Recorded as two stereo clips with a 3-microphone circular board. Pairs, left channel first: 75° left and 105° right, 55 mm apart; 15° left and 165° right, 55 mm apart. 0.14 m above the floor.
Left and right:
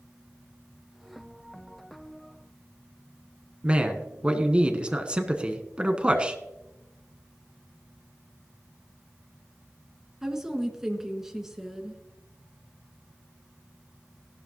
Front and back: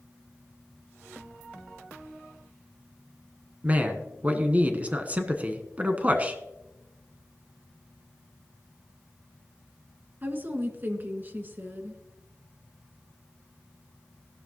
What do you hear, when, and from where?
3.6 s a man speaking: 150° right, 1.2 m
10.2 s a woman speaking: straight behind, 1.6 m